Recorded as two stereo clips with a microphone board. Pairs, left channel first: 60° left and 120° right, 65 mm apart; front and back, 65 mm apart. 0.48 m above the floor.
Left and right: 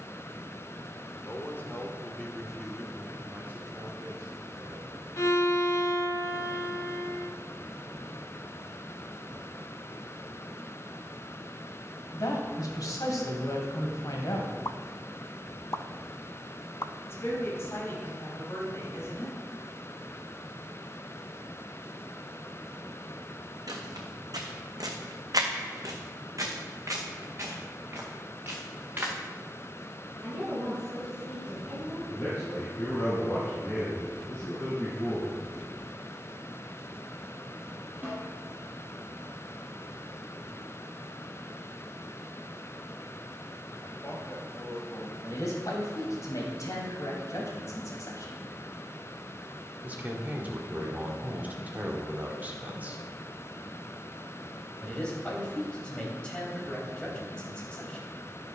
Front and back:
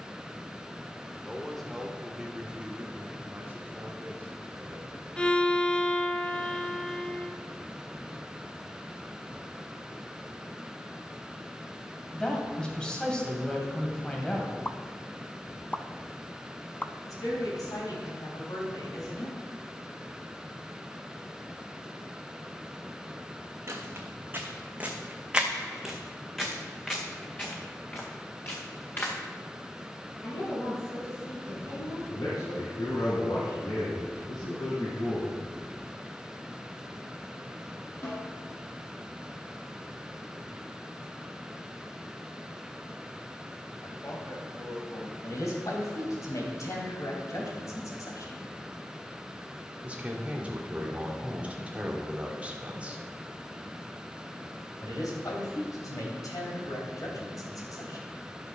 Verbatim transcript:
No one's health will be reviewed in domestic violence. That is precisely what I've come to find out. It's very exciting to have a birthday, isn't it? Next week, we were on the watch again. This is going to be cool. And it is quite a feat to make ten correct judgments in succession. This campaign will carry on almost entirely without expense. But it is quite a feat to make ten correct judgments in succession.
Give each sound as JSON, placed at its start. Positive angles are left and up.
{"t": 1.2, "sound": "a man speaking", "azimuth_deg": 80, "distance_m": 1.6}
{"t": 5.2, "sound": "a violin", "azimuth_deg": 70, "distance_m": 0.7}
{"t": 12.1, "sound": "a woman speaking", "azimuth_deg": 75, "distance_m": 2.5}
{"t": 14.7, "sound": "a pop", "azimuth_deg": 60, "distance_m": 0.6}
{"t": 17.0, "sound": "a woman speaking", "azimuth_deg": 10, "distance_m": 3.5}
{"t": 23.7, "sound": "footsteps", "azimuth_deg": -135, "distance_m": 1.8}
{"t": 30.2, "sound": "a woman speaking", "azimuth_deg": -40, "distance_m": 5.0}
{"t": 32.1, "sound": "a man speaking", "azimuth_deg": -15, "distance_m": 4.0}
{"t": 38.0, "sound": "a snare drum", "azimuth_deg": -50, "distance_m": 4.0}
{"t": 43.8, "sound": "a man speaking", "azimuth_deg": 25, "distance_m": 3.0}
{"t": 45.2, "sound": "a man speaking", "azimuth_deg": 30, "distance_m": 2.5}
{"t": 49.8, "sound": "a man speaking", "azimuth_deg": -140, "distance_m": 1.5}
{"t": 54.8, "sound": "a man speaking", "azimuth_deg": -15, "distance_m": 3.5}